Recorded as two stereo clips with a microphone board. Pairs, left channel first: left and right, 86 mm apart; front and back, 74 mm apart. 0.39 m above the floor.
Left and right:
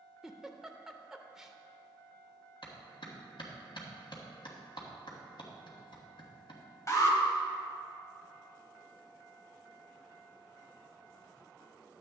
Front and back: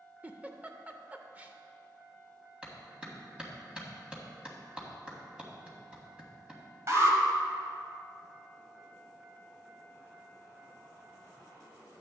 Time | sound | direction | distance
0.2 | a giggle | 165° right | 0.6 m
2.6 | a clap | 105° left | 1.8 m
6.9 | an alarm | 140° left | 1.5 m